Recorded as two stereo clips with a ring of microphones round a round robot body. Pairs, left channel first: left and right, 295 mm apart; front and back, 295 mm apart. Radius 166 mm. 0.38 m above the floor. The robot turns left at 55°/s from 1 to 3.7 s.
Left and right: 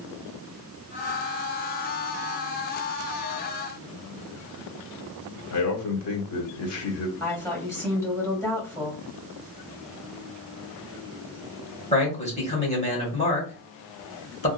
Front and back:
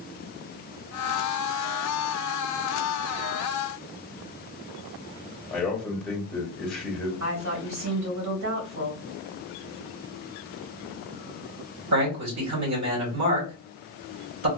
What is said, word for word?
I often think that if she had... I thought you seemed a little doubtful. Frank was becoming a man of mark, but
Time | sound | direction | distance
5.5 | a man speaking | 85° left | 1.2 m
7.2 | a woman speaking | 170° left | 2 m
11.9 | a man speaking | 155° left | 2 m